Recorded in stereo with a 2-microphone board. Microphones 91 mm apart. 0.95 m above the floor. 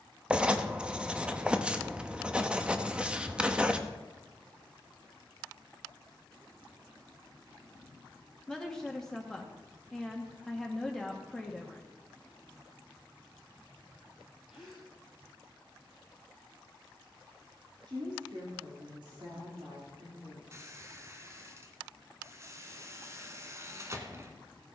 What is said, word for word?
Mother shut herself up, and, I have no doubt, prayed over it. Jimmy's Gimpo is a sad life complete.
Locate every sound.
0.3 s writing: 10° right (ahead or behind), 0.8 m
8.5 s a woman speaking: 5° left (ahead or behind), 1.2 m
14.5 s a gasp: 10° right (ahead or behind), 4 m
17.9 s a woman speaking: 55° right (ahead or behind), 2.5 m
20.5 s a squeak: 30° right (ahead or behind), 1.2 m